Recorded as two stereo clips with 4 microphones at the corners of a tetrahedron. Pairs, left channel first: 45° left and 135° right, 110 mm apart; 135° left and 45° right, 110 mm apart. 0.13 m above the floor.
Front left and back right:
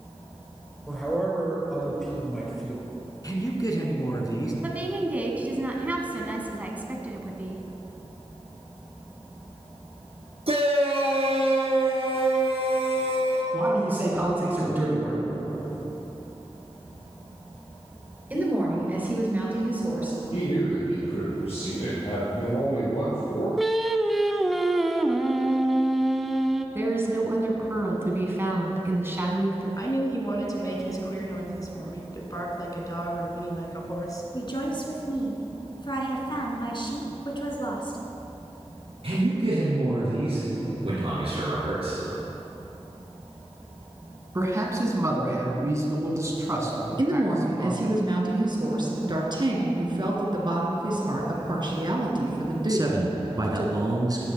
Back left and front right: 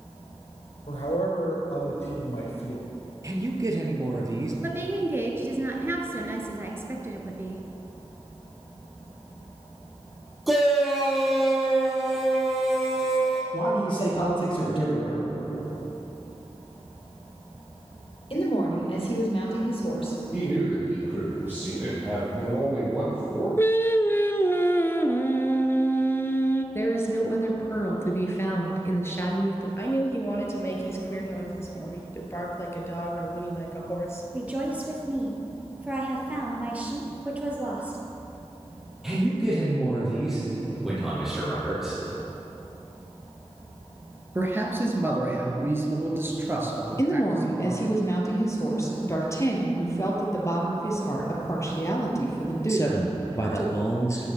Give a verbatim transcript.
Or however other people might feel. Can you get any more of these? But being engaged is not half so nice as I expected it would be. Why do you say politics are a dirty word? In the morning, as he was mounting his horse, he knew that he could have seen it had been only one form. There is no other pearl to be found in the shadow of the... I knew he wanted to make his queer noise this morning, to bark like a dog or whinny like a horse. Rejoice with me, for I have found my sheep which was lost. Can you get any more of these? Went on Mister Roberts. Perhaps his mother had a reasonable distrust. In the morning, as he was mounting his horse, D'Artagnan, who felt at the bottom of his heart a partiality for the Duke. Seven, by that long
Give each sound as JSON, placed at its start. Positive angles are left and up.
{"t": 0.9, "sound": "a man speaking", "azimuth_deg": 135, "distance_m": 3.5}
{"t": 3.2, "sound": "a man speaking", "azimuth_deg": 5, "distance_m": 1.6}
{"t": 4.6, "sound": "a woman speaking", "azimuth_deg": -75, "distance_m": 1.4}
{"t": 10.5, "sound": "a shout", "azimuth_deg": -135, "distance_m": 2.5}
{"t": 13.5, "sound": "a man speaking", "azimuth_deg": 155, "distance_m": 2.5}
{"t": 18.3, "sound": "a woman speaking", "azimuth_deg": 155, "distance_m": 3.0}
{"t": 20.3, "sound": "a man speaking", "azimuth_deg": 25, "distance_m": 3.5}
{"t": 23.6, "sound": "singing", "azimuth_deg": 140, "distance_m": 0.6}
{"t": 26.8, "sound": "a woman speaking", "azimuth_deg": 180, "distance_m": 1.7}
{"t": 29.8, "sound": "a woman speaking", "azimuth_deg": 85, "distance_m": 1.8}
{"t": 34.3, "sound": "a woman speaking", "azimuth_deg": 30, "distance_m": 1.9}
{"t": 39.0, "sound": "a man speaking", "azimuth_deg": -130, "distance_m": 3.5}
{"t": 44.4, "sound": "a man speaking", "azimuth_deg": -95, "distance_m": 2.0}
{"t": 47.0, "sound": "a woman speaking", "azimuth_deg": -165, "distance_m": 2.0}
{"t": 52.7, "sound": "a man speaking", "azimuth_deg": -170, "distance_m": 1.8}